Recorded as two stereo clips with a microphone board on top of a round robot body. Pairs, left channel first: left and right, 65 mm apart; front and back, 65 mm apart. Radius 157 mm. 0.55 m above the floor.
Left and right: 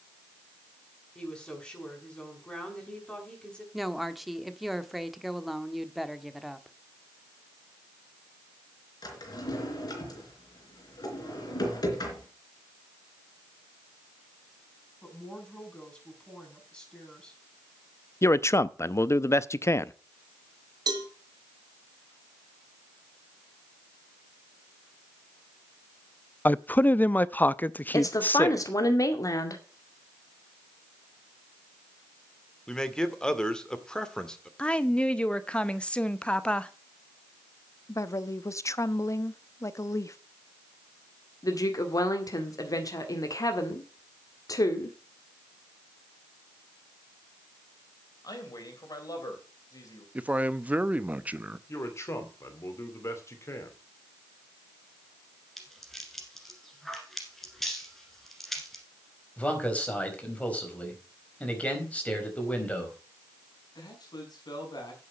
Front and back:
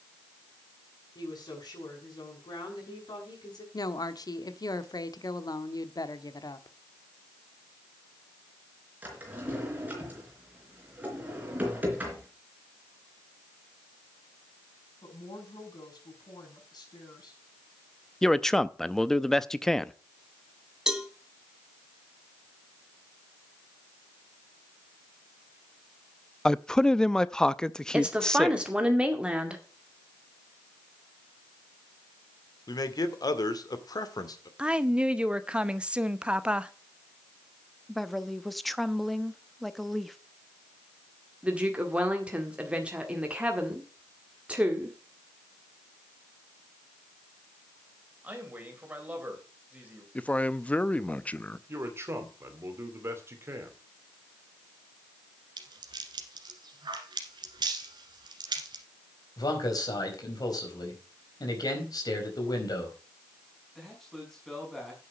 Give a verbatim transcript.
He was so sure of his own ground that he thought he could sit... No, Archie, if you're afraid to go alone, you'd better give it up. But more Drogos were pouring up the stairs. You're a trump, and we'll do the best you can. I put it in my pocket to keep it safe. It's the finest one in Maitland. We may give others a preference. I knew you were coming soon, Papa. Beverly was trembling like a leaf. The Duke of Wellington's adventure in the cavern, two. I am waiting for my lover. If I am very much in her, you're a trump, and we'll do the best you can. Vanka sighed convulsively, and again stared at the window. The hatch lids fell back,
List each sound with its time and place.
1.1 s a woman speaking: 15° left, 6.5 m
3.7 s a woman speaking: straight ahead, 1.3 m
9.0 s a drawer: 110° left, 3.5 m
15.0 s a woman speaking: 15° left, 7 m
18.2 s a man speaking: 80° left, 0.8 m
20.9 s a cowbell: 100° right, 2 m
26.4 s a man speaking: 70° left, 0.6 m
27.9 s a woman speaking: 105° left, 2.5 m
32.7 s a man speaking: 10° left, 2 m
34.6 s a woman speaking: 135° left, 1.1 m
37.9 s a woman speaking: 90° left, 1.0 m
41.4 s a woman speaking: 110° left, 1.7 m
48.2 s a man speaking: 110° left, 3.5 m
50.1 s a man speaking: 50° right, 1.0 m
51.7 s a man speaking: 130° left, 3 m
55.6 s a rattle: 175° left, 1.5 m
59.4 s a man speaking: 20° left, 4.5 m
63.8 s a man speaking: 85° left, 5 m